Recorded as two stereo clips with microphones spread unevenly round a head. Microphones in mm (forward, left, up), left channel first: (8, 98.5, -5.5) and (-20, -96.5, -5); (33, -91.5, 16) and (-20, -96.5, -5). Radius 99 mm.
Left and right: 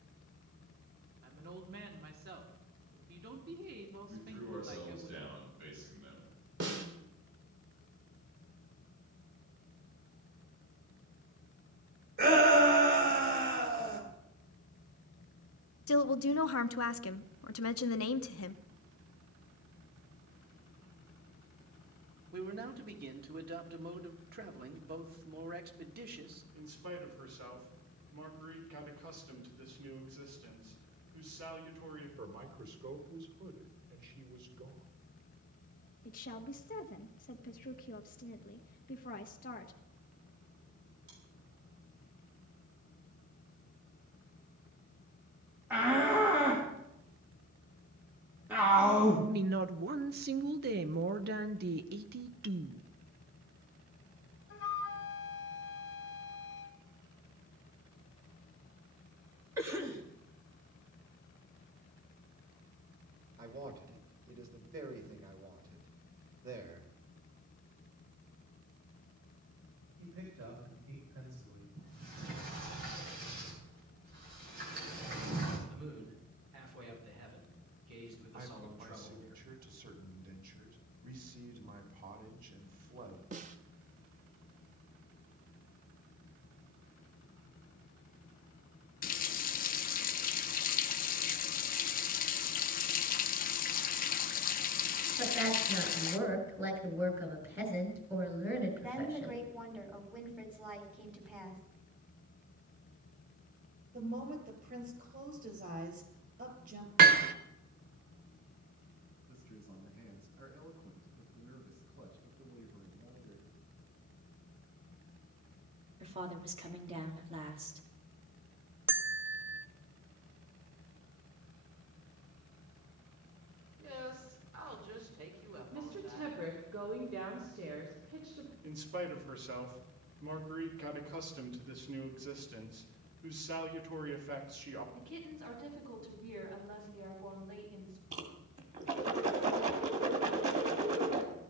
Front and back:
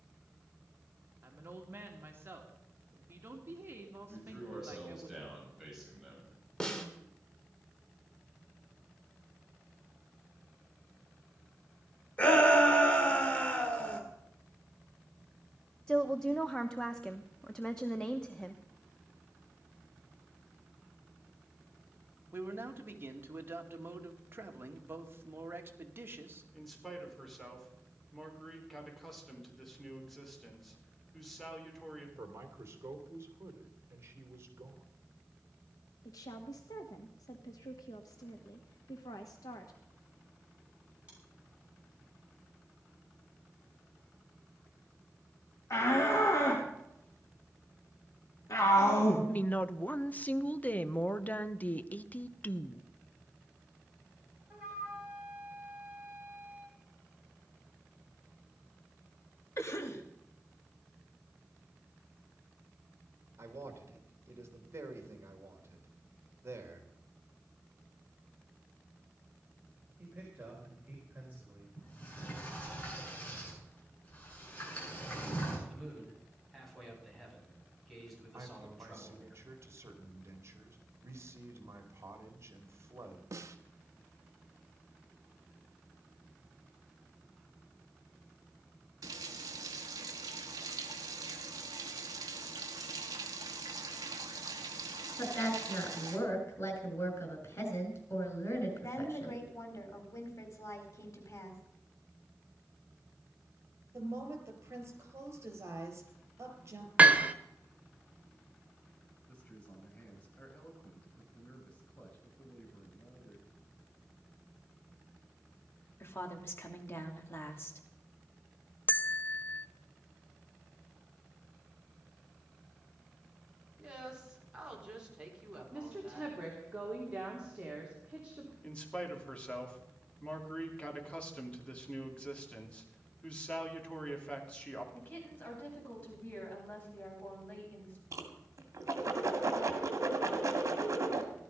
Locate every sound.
1.2 s a woman speaking: 135° right, 2.5 m
4.1 s a man speaking: 95° right, 7.5 m
6.6 s a snare drum: 65° right, 3 m
12.2 s a shout: 55° right, 4 m
15.9 s a woman speaking: 95° left, 0.8 m
22.3 s a man speaking: 140° right, 2 m
26.5 s a man speaking: 80° right, 4.5 m
32.2 s a man speaking: 135° right, 3 m
36.0 s a woman speaking: 35° left, 1.6 m
41.1 s chewing: 110° right, 8 m
45.7 s a shout: 15° right, 2.5 m
49.3 s a woman speaking: 60° right, 1.0 m
54.5 s a flute: 90° left, 1.6 m
59.6 s a cough: 20° right, 1.9 m
63.4 s a man speaking: 145° right, 2.5 m
70.0 s a man speaking: 115° right, 4.5 m
71.8 s a sliding door: 55° right, 9 m
75.7 s a man speaking: 85° right, 10 m
78.3 s a man speaking: 145° right, 2.5 m
83.3 s a snare drum: 150° right, 1.2 m
89.0 s a running tap: 125° left, 0.7 m
95.2 s a woman speaking: 20° right, 6 m
98.8 s a woman speaking: 15° right, 4 m
103.9 s a woman speaking: 145° right, 5 m
107.0 s hammering: 100° right, 1.2 m
109.3 s a man speaking: 55° right, 6.5 m
116.0 s a woman speaking: 35° right, 3 m
118.9 s a bell: 20° right, 0.5 m
123.8 s a woman speaking: 105° right, 4.5 m
125.7 s a woman speaking: 105° right, 3 m
128.6 s a man speaking: 65° right, 3.5 m
134.9 s a woman speaking: 50° right, 9.5 m
138.1 s a whoosh: 155° right, 2.5 m